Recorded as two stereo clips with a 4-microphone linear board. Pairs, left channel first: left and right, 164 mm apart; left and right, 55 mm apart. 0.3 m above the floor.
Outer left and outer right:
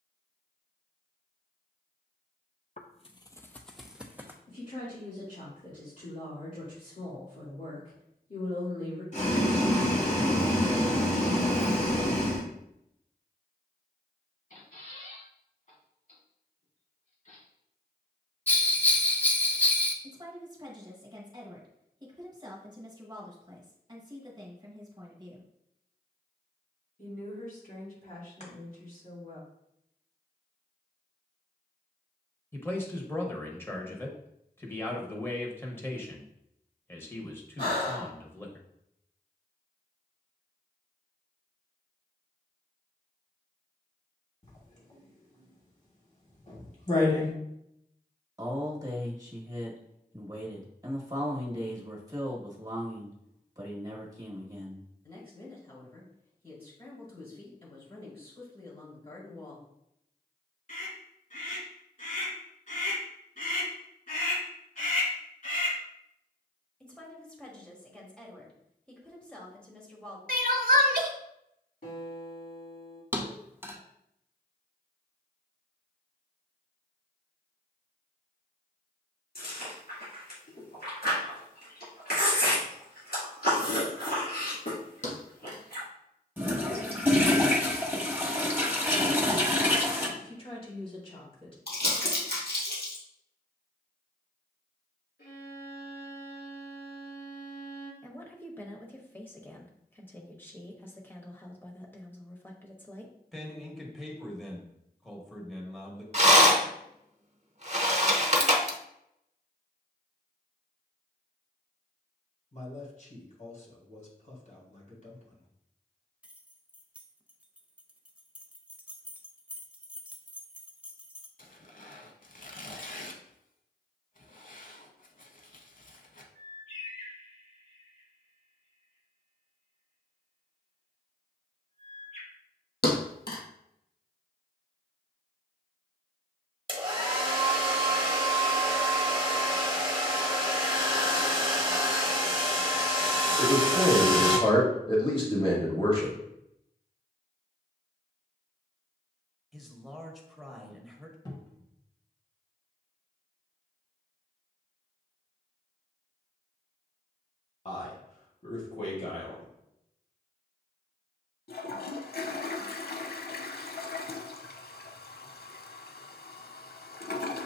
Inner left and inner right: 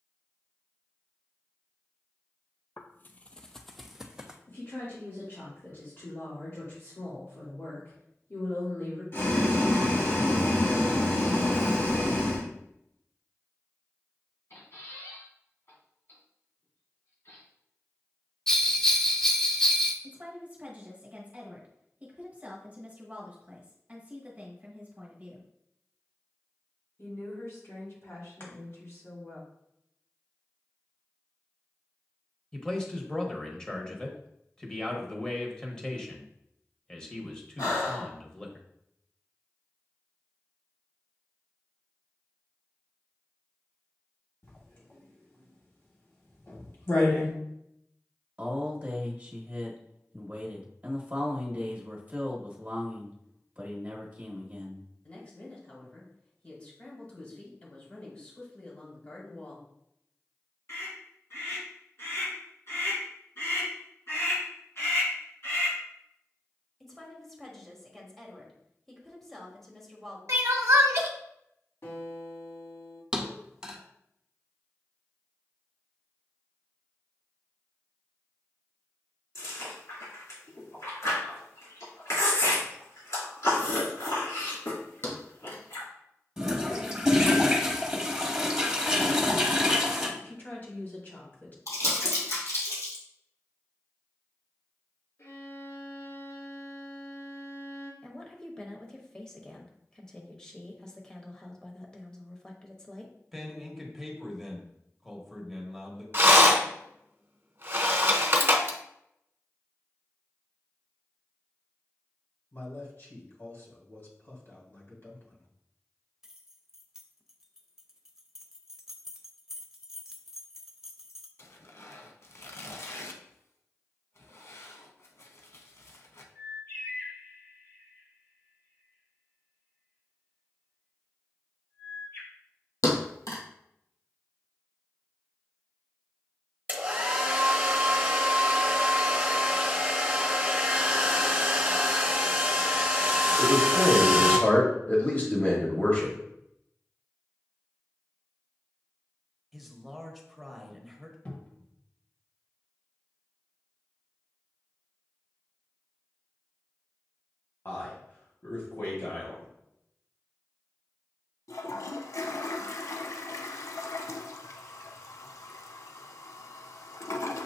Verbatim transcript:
If you try to use a chuck that is too large or too small for the work, you will only repeat. In spite of his prejudice against Edward, he could put himself into Mister Walder's place and see the thing from his point of view. He knew her strange, passionate nature so well. He placed his brother in charge of it, to be out of the way of temptation, as he was too fond of liquor. Writing. All day she hid and waited, and the following days were filled with longing, but he never came again. The next minute, however, he had scrambled to his feet and was running swiftly along the garden wall. In spite of his prejudice against Edward, he could put himself into Mister Walder. They don't love me! If you try to use a chalk that... "And what have you been at with your face again?" continued she, as the candle held by that damsel reflected its light. "Pen, ink, and paper, then," called Ferdinand loudly. My left cheek also was puffed out like a dumpling. It was plain that his heart at least demanded worship. His large pride and hurt. I, Earthquake Island.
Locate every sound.
2.8 s footsteps: 55° left (ahead or behind), 0.5 m; by 4.4 s 15° right (ahead or behind), 1.0 m
4.5 s a woman speaking: 60° left (ahead or behind), 2.5 m
9.1 s boiling: 50° left (ahead or behind), 2 m
14.5 s a squeak: 50° left (ahead or behind), 1.4 m
18.5 s a bell: 10° left (ahead or behind), 0.6 m
20.0 s a woman speaking: 25° right (ahead or behind), 1.4 m
27.0 s a woman speaking: 60° left (ahead or behind), 2 m
28.4 s chopping: 45° left (ahead or behind), 1.2 m
32.5 s a man speaking: 15° left (ahead or behind), 1.0 m
37.6 s breathing: 80° left, 2.0 m
44.4 s writing: 45° left (ahead or behind), 1.6 m
48.4 s a man speaking: 25° right (ahead or behind), 1.1 m
55.0 s a woman speaking: 30° left (ahead or behind), 1.4 m
60.7 s a scream: 55° left (ahead or behind), 2.5 m
66.8 s a woman speaking: 5° left (ahead or behind), 1.2 m
70.3 s crying: 60° right (ahead or behind), 0.7 m
71.8 s a guitar: 65° left (ahead or behind), 2.5 m
73.1 s a thud: 15° right (ahead or behind), 0.8 m
79.3 s chewing: 75° left (ahead or behind), 2.5 m
85.0 s a thud: 50° left (ahead or behind), 1.5 m
86.4 s a toilet flushing: 10° right (ahead or behind), 1.0 m
90.2 s a woman speaking: 35° left (ahead or behind), 1.6 m
91.7 s crumpling: 75° left (ahead or behind), 2 m
95.2 s a violin: 75° left (ahead or behind), 2 m
98.0 s a woman speaking: 15° left (ahead or behind), 0.9 m
103.3 s a man speaking: centre (ahead or behind), 1.1 m
106.1 s a rattle: 45° right (ahead or behind), 0.7 m
112.5 s a man speaking: 50° left (ahead or behind), 2.5 m
116.2 s keys jangling: 10° right (ahead or behind), 0.5 m
121.4 s tearing paper: 60° left (ahead or behind), 0.7 m
126.3 s a bird: 55° left (ahead or behind), 2.5 m
132.8 s a thud: 80° left, 1.1 m
136.7 s a hair dryer: 30° right (ahead or behind), 1.1 m
143.4 s a man speaking: 30° left (ahead or behind), 1.2 m
149.5 s a man speaking: centre (ahead or behind), 0.9 m
151.2 s a cupboard door: 25° left (ahead or behind), 1.1 m
157.7 s a man speaking: 50° left (ahead or behind), 1.5 m
161.5 s a toilet flushing: 75° left (ahead or behind), 0.5 m